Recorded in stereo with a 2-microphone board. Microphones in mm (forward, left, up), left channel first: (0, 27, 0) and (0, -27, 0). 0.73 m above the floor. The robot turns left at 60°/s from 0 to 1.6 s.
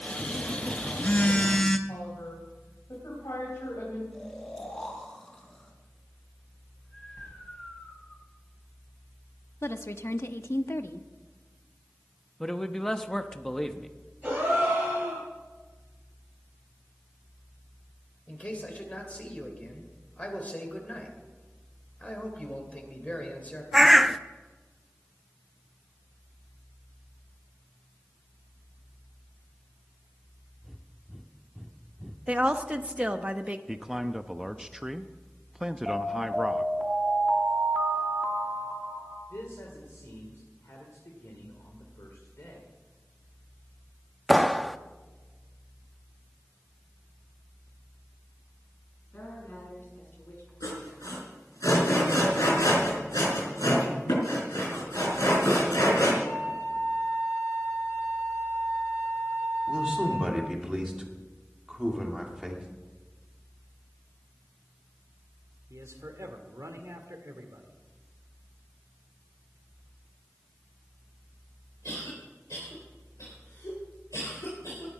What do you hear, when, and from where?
0.2 s a phone buzzing: 100° left, 1.0 m; by 1.8 s 15° left, 1.0 m
1.9 s a woman speaking: 80° left, 4 m
4.1 s snoring: 10° left (ahead or behind), 4 m
7.2 s a sliding door: 50° left (ahead or behind), 4.5 m
9.6 s a woman speaking: 50° left (ahead or behind), 0.8 m
12.4 s a man speaking: 10° left (ahead or behind), 0.8 m
14.2 s a gasp: 35° right (ahead or behind), 8 m
18.3 s a man speaking: 25° left (ahead or behind), 2.5 m
23.7 s a bird: 5° right (ahead or behind), 0.5 m
30.6 s breathing: centre (ahead or behind), 0.8 m
32.3 s a woman speaking: 25° right (ahead or behind), 0.7 m
33.7 s a man speaking: 15° right (ahead or behind), 0.5 m
35.9 s an alarm: 15° right (ahead or behind), 2 m
39.3 s a man speaking: 65° left (ahead or behind), 2.5 m
44.3 s a clap: 5° left (ahead or behind), 0.5 m
49.1 s a woman speaking: 40° left (ahead or behind), 7 m
50.6 s sawing: 85° left, 5 m
56.2 s a flute: 75° left (ahead or behind), 7 m
59.7 s a man speaking: 15° right (ahead or behind), 2 m
65.7 s a man speaking: 65° right (ahead or behind), 1.8 m
71.8 s a cough: 65° left (ahead or behind), 3.5 m